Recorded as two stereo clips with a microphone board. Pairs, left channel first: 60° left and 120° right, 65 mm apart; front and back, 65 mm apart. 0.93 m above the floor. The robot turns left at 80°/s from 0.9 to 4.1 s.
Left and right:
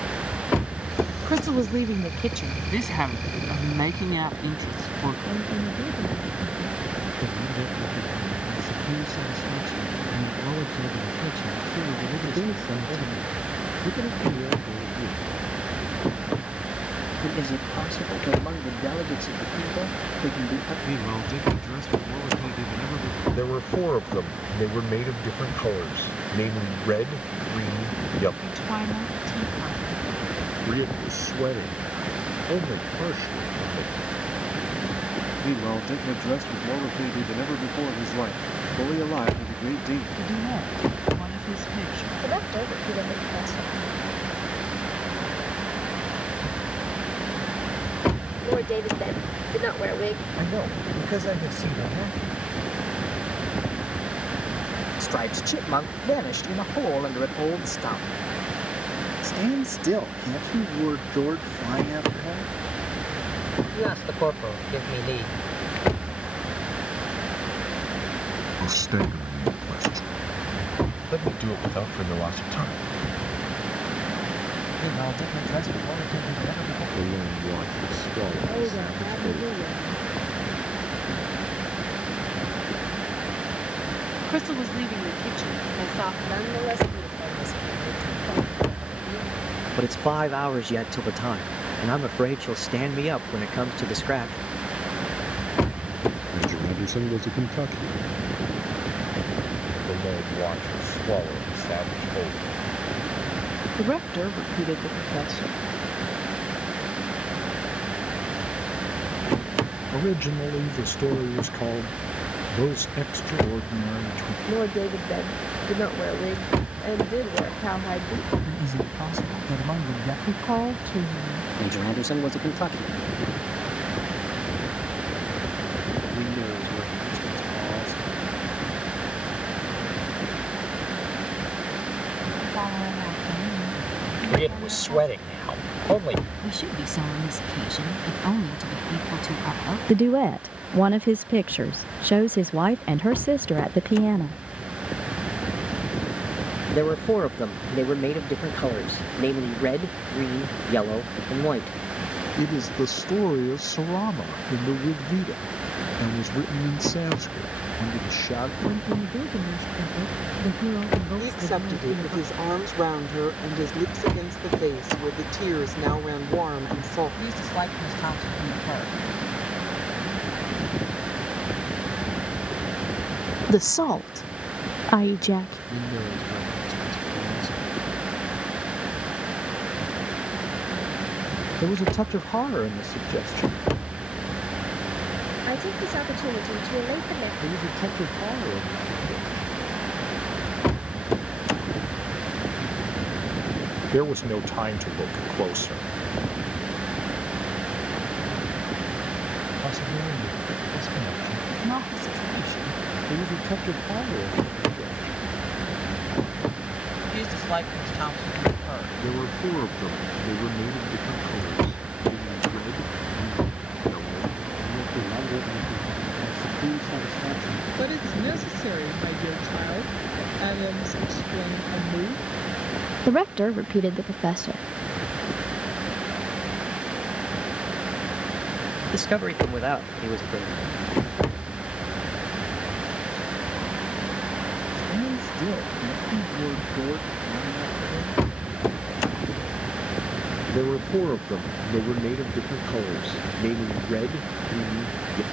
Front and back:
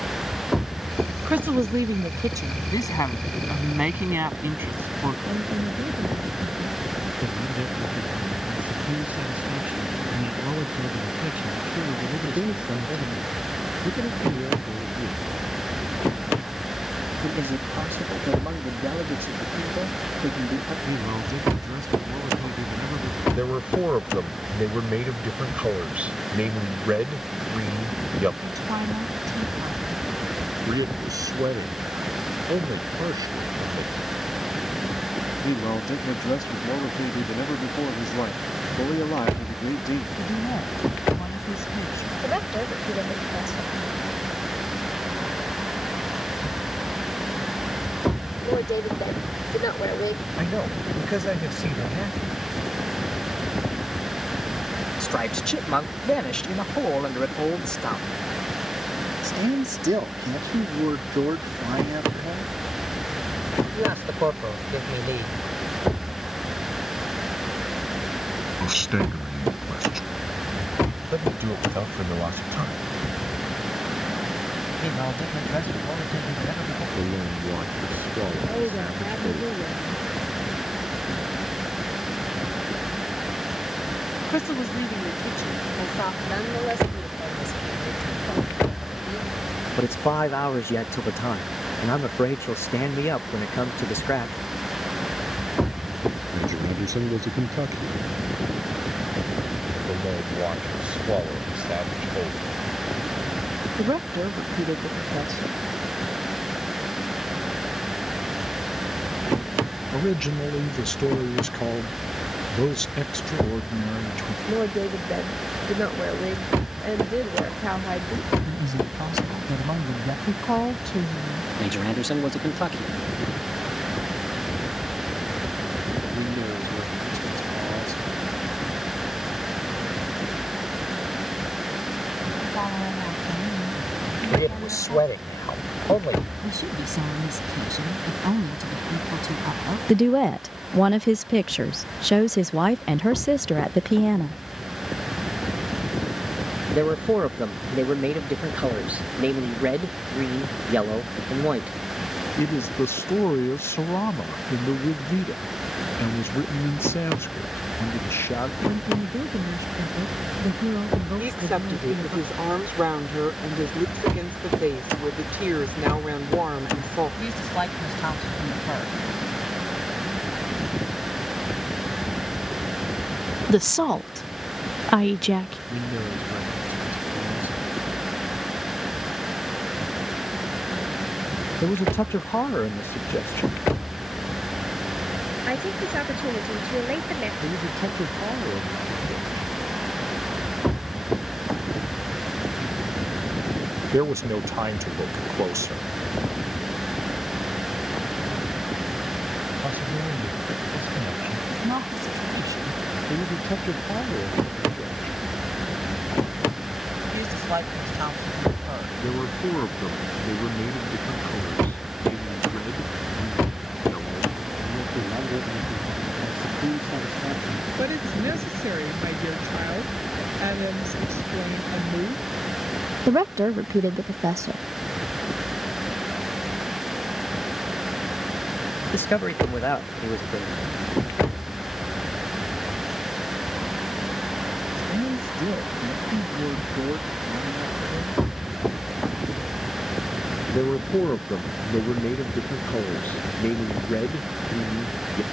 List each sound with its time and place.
1.2 s a woman speaking: 105° right; by 2.6 s 145° left
2.7 s a woman speaking: 10° right; by 5.2 s 125° right
5.2 s a woman speaking: straight behind
7.2 s a man speaking: 110° right
12.2 s a man speaking: 105° right
17.2 s a man speaking: 130° left
20.9 s a man speaking: 150° left
23.3 s a man speaking: 110° left
28.4 s a woman speaking: 155° left
30.7 s a man speaking: 155° right
35.4 s a man speaking: 15° left
40.2 s a woman speaking: 40° right
42.2 s a woman speaking: 95° right
48.4 s a woman speaking: 5° right
50.4 s a man speaking: 95° right
55.0 s a man speaking: 80° left
59.2 s a man speaking: 160° right
63.7 s a man speaking: 130° left
68.6 s a man speaking: 95° right
71.1 s a man speaking: 130° left
74.8 s a man speaking: 65° left
77.0 s a man speaking: 120° right
78.5 s a woman speaking: 85° right
84.3 s a woman speaking: 45° right
86.2 s a woman speaking: 80° right
89.8 s a man speaking: 35° right
96.3 s a man speaking: 150° right
99.9 s a man speaking: 110° left
103.8 s a woman speaking: 155° left
109.9 s a man speaking: 80° left
114.5 s a woman speaking: 110° left
118.5 s a man speaking: 165° right
120.3 s a woman speaking: 75° right
121.6 s a man speaking: 90° left
126.1 s a man speaking: 165° right
132.4 s a woman speaking: 65° right
134.3 s a man speaking: 30° right
136.4 s a woman speaking: 160° left
139.9 s a woman speaking: 90° right
146.7 s a man speaking: 115° left
152.4 s a man speaking: 45° left
158.6 s a woman speaking: 140° right
161.2 s a woman speaking: 115° right
167.2 s a woman speaking: 80° left
173.5 s a woman speaking: 90° left
175.7 s a man speaking: 115° right
181.6 s a man speaking: 45° left
185.5 s a woman speaking: 105° right
187.4 s a man speaking: 150° right
193.9 s a man speaking: 160° right
199.6 s a man speaking: 115° right
201.5 s a woman speaking: 150° right
203.1 s a man speaking: 65° right
207.1 s a woman speaking: 140° left
209.0 s a man speaking: 65° left
214.9 s a man speaking: 130° right
217.8 s a woman speaking: 130° right
223.1 s a woman speaking: 170° left
228.9 s a man speaking: 45° right
234.7 s a man speaking: 150° right
240.5 s a man speaking: 40° right